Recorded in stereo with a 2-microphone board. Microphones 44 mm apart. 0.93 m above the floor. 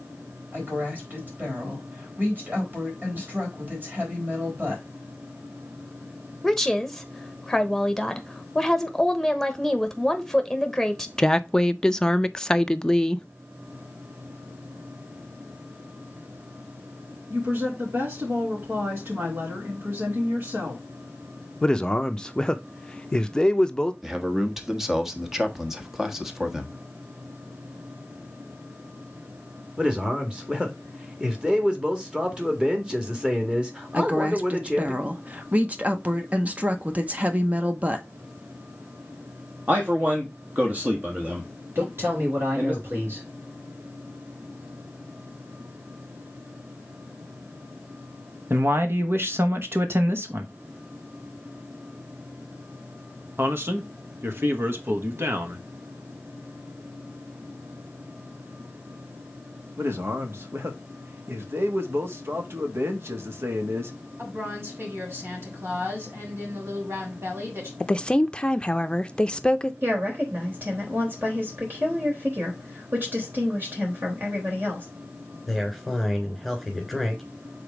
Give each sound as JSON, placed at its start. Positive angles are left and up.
{"t": 0.5, "sound": "a woman speaking", "side_deg": -50, "distance_m": 3.5}
{"t": 6.4, "sound": "a woman speaking", "side_deg": 5, "distance_m": 1.0}
{"t": 11.2, "sound": "a woman speaking", "side_deg": 20, "distance_m": 0.5}
{"t": 17.3, "sound": "a woman speaking", "side_deg": -65, "distance_m": 2.5}
{"t": 21.6, "sound": "a man speaking", "side_deg": 20, "distance_m": 0.6}
{"t": 24.0, "sound": "a man speaking", "side_deg": -5, "distance_m": 1.2}
{"t": 29.8, "sound": "a man speaking", "side_deg": -25, "distance_m": 1.8}
{"t": 33.9, "sound": "a woman speaking", "side_deg": -35, "distance_m": 1.0}
{"t": 39.7, "sound": "a man speaking", "side_deg": -45, "distance_m": 1.3}
{"t": 41.8, "sound": "a woman speaking", "side_deg": -65, "distance_m": 3.0}
{"t": 48.5, "sound": "a man speaking", "side_deg": -65, "distance_m": 1.1}
{"t": 53.4, "sound": "a man speaking", "side_deg": -60, "distance_m": 1.2}
{"t": 59.8, "sound": "a man speaking", "side_deg": -70, "distance_m": 1.4}
{"t": 64.2, "sound": "a woman speaking", "side_deg": -70, "distance_m": 3.5}
{"t": 67.8, "sound": "a woman speaking", "side_deg": 20, "distance_m": 0.6}
{"t": 69.8, "sound": "a woman speaking", "side_deg": -55, "distance_m": 3.5}
{"t": 75.5, "sound": "a man speaking", "side_deg": -10, "distance_m": 3.0}